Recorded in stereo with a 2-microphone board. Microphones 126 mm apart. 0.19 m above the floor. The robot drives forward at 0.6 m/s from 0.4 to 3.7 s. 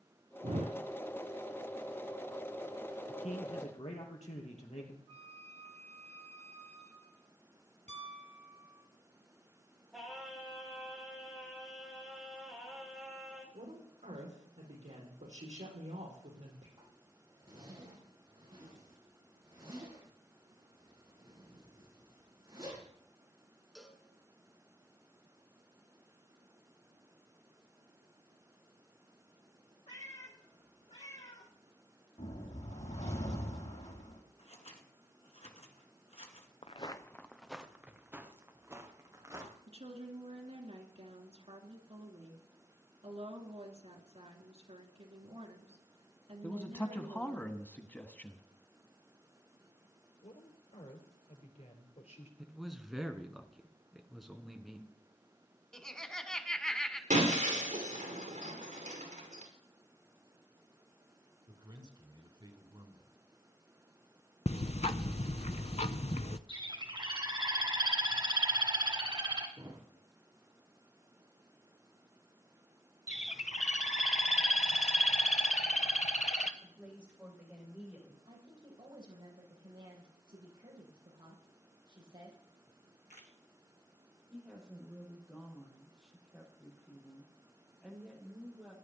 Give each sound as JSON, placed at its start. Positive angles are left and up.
{"t": 0.4, "sound": "a thud", "side_deg": -85, "distance_m": 8.5}
{"t": 3.1, "sound": "a man speaking", "side_deg": 70, "distance_m": 4.0}
{"t": 5.1, "sound": "a flute", "side_deg": -60, "distance_m": 1.0}
{"t": 7.9, "sound": "a piano", "side_deg": -65, "distance_m": 2.0}
{"t": 9.9, "sound": "singing", "side_deg": 0, "distance_m": 8.5}
{"t": 13.5, "sound": "a woman speaking", "side_deg": -70, "distance_m": 6.5}
{"t": 16.8, "sound": "a zipper", "side_deg": -35, "distance_m": 9.5}
{"t": 23.8, "sound": "a cowbell", "side_deg": 0, "distance_m": 2.0}
{"t": 29.9, "sound": "a cat meowing", "side_deg": 65, "distance_m": 5.5}
{"t": 32.2, "sound": "a whoosh", "side_deg": 70, "distance_m": 4.5}
{"t": 34.4, "sound": "scissors", "side_deg": 55, "distance_m": 2.0}
{"t": 36.6, "sound": "footsteps", "side_deg": 55, "distance_m": 0.8}
{"t": 39.7, "sound": "a woman speaking", "side_deg": -55, "distance_m": 2.5}
{"t": 46.4, "sound": "a man speaking", "side_deg": 15, "distance_m": 1.1}
{"t": 50.2, "sound": "a woman speaking", "side_deg": 65, "distance_m": 3.5}
{"t": 52.4, "sound": "a man speaking", "side_deg": 0, "distance_m": 1.6}
{"t": 55.7, "sound": "laughter", "side_deg": 5, "distance_m": 1.3}
{"t": 57.1, "sound": "breaking glass", "side_deg": -75, "distance_m": 5.5}
{"t": 61.5, "sound": "a man speaking", "side_deg": -40, "distance_m": 2.0}
{"t": 64.5, "sound": "ticking", "side_deg": 60, "distance_m": 0.6}
{"t": 66.5, "sound": "a bird", "side_deg": -40, "distance_m": 2.0}
{"t": 69.6, "sound": "a thud", "side_deg": -30, "distance_m": 4.0}
{"t": 73.1, "sound": "a bird", "side_deg": 75, "distance_m": 1.0}
{"t": 76.6, "sound": "a woman speaking", "side_deg": -10, "distance_m": 9.5}
{"t": 78.2, "sound": "a woman speaking", "side_deg": -40, "distance_m": 7.0}
{"t": 82.7, "sound": "a camera shutter", "side_deg": 70, "distance_m": 2.5}
{"t": 84.3, "sound": "a woman speaking", "side_deg": 0, "distance_m": 5.5}